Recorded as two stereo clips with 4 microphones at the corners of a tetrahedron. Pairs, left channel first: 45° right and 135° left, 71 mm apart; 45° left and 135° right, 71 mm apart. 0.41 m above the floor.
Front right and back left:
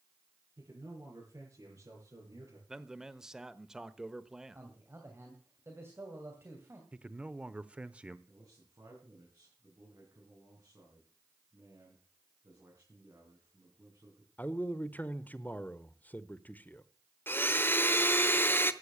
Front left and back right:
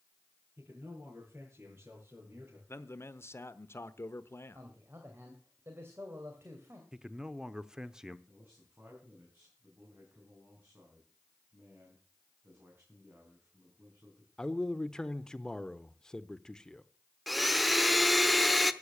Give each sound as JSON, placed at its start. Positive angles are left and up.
{"t": 0.6, "sound": "a man speaking", "azimuth_deg": 165, "distance_m": 9.0}
{"t": 2.7, "sound": "a man speaking", "azimuth_deg": 55, "distance_m": 0.9}
{"t": 4.5, "sound": "a man speaking", "azimuth_deg": 175, "distance_m": 2.5}
{"t": 6.9, "sound": "a man speaking", "azimuth_deg": 160, "distance_m": 0.7}
{"t": 8.3, "sound": "a man speaking", "azimuth_deg": 165, "distance_m": 5.5}
{"t": 14.4, "sound": "a man speaking", "azimuth_deg": -25, "distance_m": 0.8}
{"t": 17.3, "sound": "a blender", "azimuth_deg": -45, "distance_m": 0.8}